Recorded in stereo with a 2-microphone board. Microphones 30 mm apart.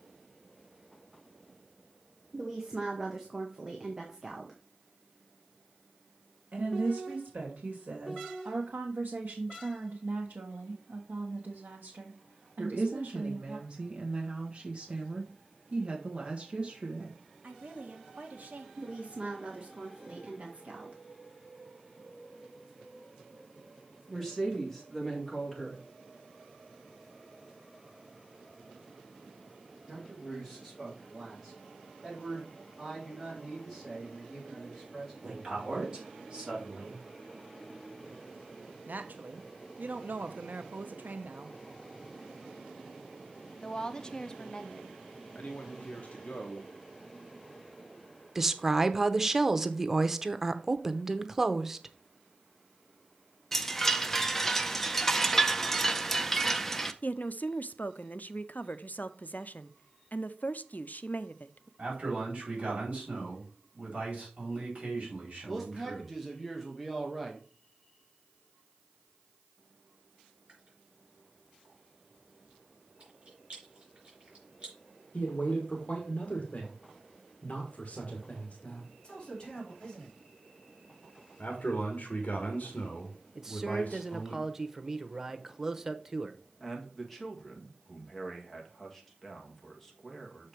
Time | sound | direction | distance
2.3 | a woman speaking | 15° right (ahead or behind) | 1.2 m
6.5 | a woman speaking | 60° right (ahead or behind) | 2.5 m
8.4 | a woman speaking | 80° right | 1.2 m
12.6 | a woman speaking | 35° right (ahead or behind) | 1.5 m
17.4 | a woman speaking | 60° right (ahead or behind) | 1.8 m
18.8 | a woman speaking | 50° right (ahead or behind) | 2 m
24.1 | a woman speaking | 5° left (ahead or behind) | 3.5 m
29.9 | a man speaking | 5° right (ahead or behind) | 4 m
35.2 | a man speaking | 30° right (ahead or behind) | 4.5 m
38.9 | a woman speaking | 75° right (ahead or behind) | 0.6 m
43.6 | a woman speaking | 25° left (ahead or behind) | 0.7 m
45.4 | a man speaking | 50° left (ahead or behind) | 1.0 m
48.4 | a woman speaking | 10° right (ahead or behind) | 0.7 m
53.5 | a chime | 10° left (ahead or behind) | 0.6 m
57.0 | a woman speaking | 70° left (ahead or behind) | 0.5 m
61.8 | a man speaking | 50° right (ahead or behind) | 4 m
65.5 | a man speaking | 5° right (ahead or behind) | 1.1 m
70.5 | chewing | 35° right (ahead or behind) | 4.5 m
75.1 | a man speaking | 50° left (ahead or behind) | 1.9 m
79.0 | a man speaking | 25° left (ahead or behind) | 3.5 m
81.4 | a man speaking | 55° left (ahead or behind) | 1.6 m
83.3 | a man speaking | 15° right (ahead or behind) | 0.8 m
86.6 | a man speaking | 5° left (ahead or behind) | 1.9 m